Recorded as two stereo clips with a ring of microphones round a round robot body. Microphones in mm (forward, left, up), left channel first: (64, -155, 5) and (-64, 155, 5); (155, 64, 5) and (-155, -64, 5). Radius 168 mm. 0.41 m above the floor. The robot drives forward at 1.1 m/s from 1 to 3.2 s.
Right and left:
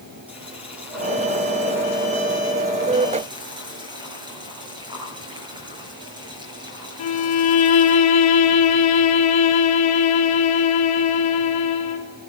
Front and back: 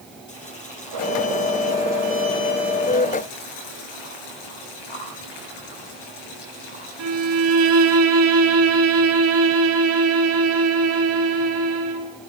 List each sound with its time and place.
0.3 s boiling: 25° left, 9 m; by 8.0 s 35° left, 7 m
7.0 s a violin: 110° right, 3.5 m